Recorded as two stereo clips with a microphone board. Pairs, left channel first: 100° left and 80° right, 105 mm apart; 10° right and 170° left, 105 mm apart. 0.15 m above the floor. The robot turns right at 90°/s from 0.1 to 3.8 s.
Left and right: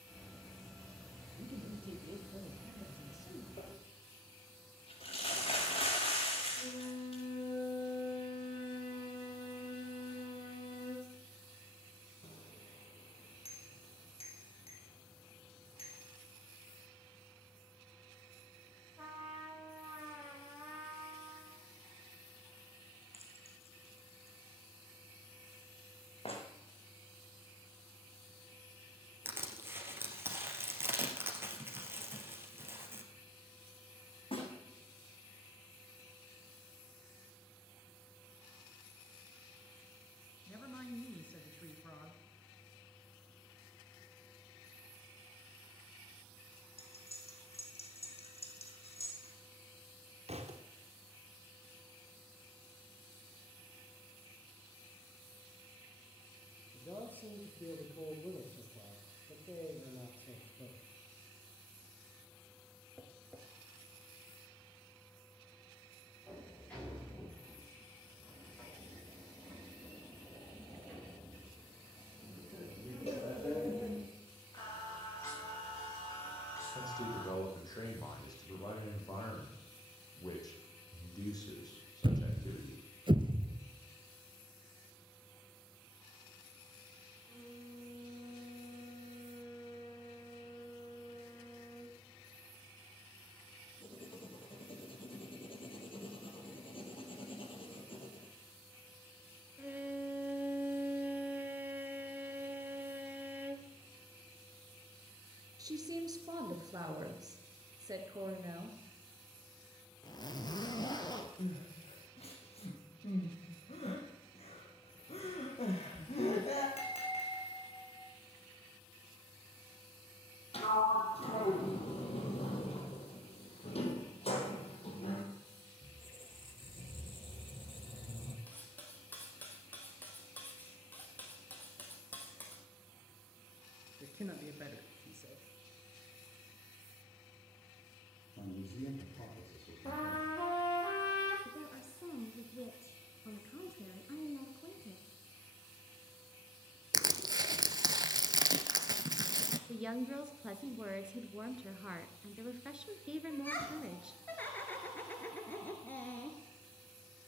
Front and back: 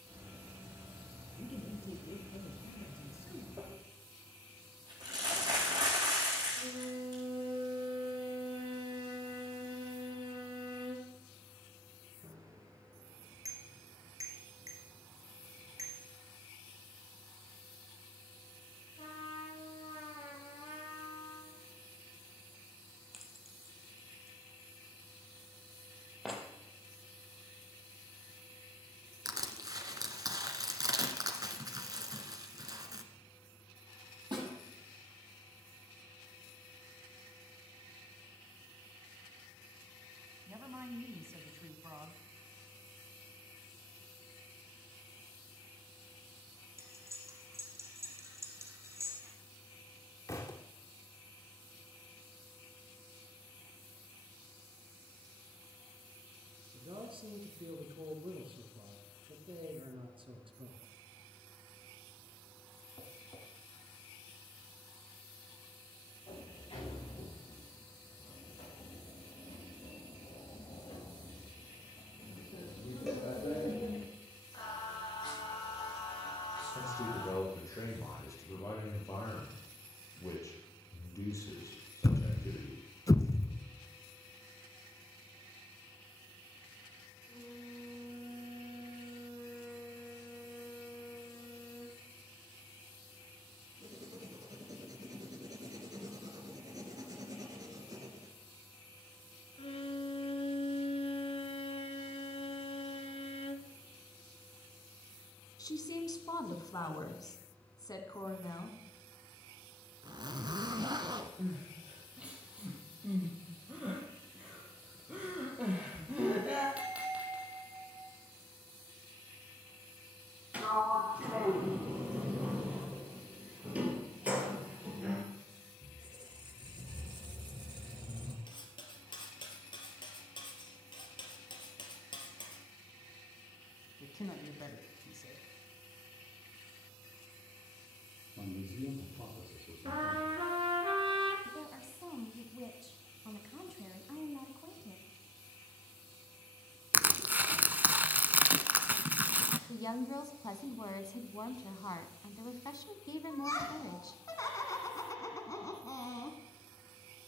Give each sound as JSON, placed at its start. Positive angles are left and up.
{"t": 1.4, "sound": "a man speaking", "azimuth_deg": -115, "distance_m": 3.0}
{"t": 3.6, "sound": "crumpling", "azimuth_deg": 100, "distance_m": 6.5}
{"t": 6.6, "sound": "a violin", "azimuth_deg": 135, "distance_m": 4.0}
{"t": 12.2, "sound": "a bicycle bell", "azimuth_deg": 115, "distance_m": 2.5}
{"t": 19.0, "sound": "a trumpet", "azimuth_deg": 5, "distance_m": 4.5}
{"t": 23.1, "sound": "keys jangling", "azimuth_deg": 80, "distance_m": 3.5}
{"t": 29.2, "sound": "crushing", "azimuth_deg": -145, "distance_m": 1.9}
{"t": 34.3, "sound": "a snare drum", "azimuth_deg": 130, "distance_m": 7.0}
{"t": 40.5, "sound": "a woman speaking", "azimuth_deg": 155, "distance_m": 1.7}
{"t": 46.8, "sound": "cutlery clinking", "azimuth_deg": 105, "distance_m": 3.0}
{"t": 50.3, "sound": "a thud", "azimuth_deg": -70, "distance_m": 2.5}
{"t": 56.7, "sound": "a man speaking", "azimuth_deg": 170, "distance_m": 3.0}
{"t": 63.0, "sound": "tapping", "azimuth_deg": 20, "distance_m": 1.9}
{"t": 66.3, "sound": "a sliding door", "azimuth_deg": 25, "distance_m": 8.5}
{"t": 73.1, "sound": "a cowbell", "azimuth_deg": 80, "distance_m": 5.5}
{"t": 74.5, "sound": "singing", "azimuth_deg": 40, "distance_m": 7.5}
{"t": 76.8, "sound": "a man speaking", "azimuth_deg": 50, "distance_m": 4.5}
{"t": 82.0, "sound": "a thud", "azimuth_deg": -60, "distance_m": 0.8}
{"t": 87.3, "sound": "a violin", "azimuth_deg": 50, "distance_m": 5.5}
{"t": 93.8, "sound": "writing", "azimuth_deg": 120, "distance_m": 2.5}
{"t": 99.6, "sound": "a violin", "azimuth_deg": -10, "distance_m": 1.2}
{"t": 105.6, "sound": "a woman speaking", "azimuth_deg": -45, "distance_m": 2.0}
{"t": 110.0, "sound": "a zipper", "azimuth_deg": 135, "distance_m": 1.4}
{"t": 111.4, "sound": "crying", "azimuth_deg": 90, "distance_m": 4.0}
{"t": 116.8, "sound": "a bell", "azimuth_deg": 90, "distance_m": 4.0}
{"t": 120.5, "sound": "a sliding door", "azimuth_deg": 95, "distance_m": 3.0}
{"t": 125.8, "sound": "a squeak", "azimuth_deg": 130, "distance_m": 2.5}
{"t": 128.5, "sound": "cutlery clinking", "azimuth_deg": 25, "distance_m": 3.0}
{"t": 134.0, "sound": "a man speaking", "azimuth_deg": -30, "distance_m": 1.7}
{"t": 138.4, "sound": "a man speaking", "azimuth_deg": 95, "distance_m": 5.0}
{"t": 139.8, "sound": "a trumpet", "azimuth_deg": 140, "distance_m": 3.5}
{"t": 141.4, "sound": "a woman speaking", "azimuth_deg": 80, "distance_m": 1.5}
{"t": 146.9, "sound": "crushing", "azimuth_deg": -120, "distance_m": 0.6}
{"t": 149.7, "sound": "a woman speaking", "azimuth_deg": -5, "distance_m": 1.3}
{"t": 153.3, "sound": "laughter", "azimuth_deg": 35, "distance_m": 1.5}